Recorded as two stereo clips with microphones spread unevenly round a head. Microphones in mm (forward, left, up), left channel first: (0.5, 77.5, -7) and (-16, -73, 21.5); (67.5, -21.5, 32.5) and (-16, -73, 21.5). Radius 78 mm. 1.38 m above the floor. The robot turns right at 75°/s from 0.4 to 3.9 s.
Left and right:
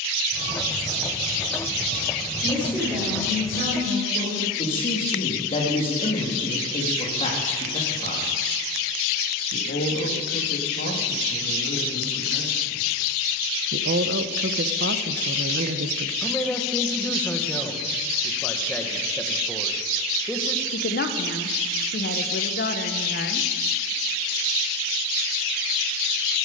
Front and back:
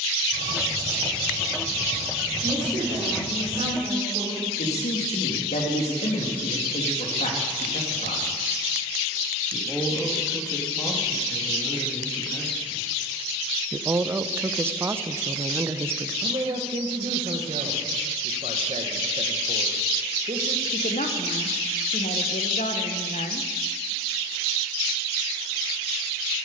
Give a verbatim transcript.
Yesterday, someone quoted a C that used images of Facebook facts to testify. The old oak took his foster children under his protection. The old oak took his foster children under his protection. Permit us to introduce ourselves, replied Shaggy, stepping forward. This is... He could not now. He had his little daughter in his arms.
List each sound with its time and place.
2.4 s a woman speaking: 155° left, 4 m; by 4.5 s 95° right, 4 m
4.6 s a man speaking: 25° left, 3 m
9.5 s a woman speaking: 110° left, 2 m
13.7 s a woman speaking: 80° right, 0.8 m
16.2 s a man speaking: 165° left, 1.5 m
20.7 s a woman speaking: 65° left, 1.2 m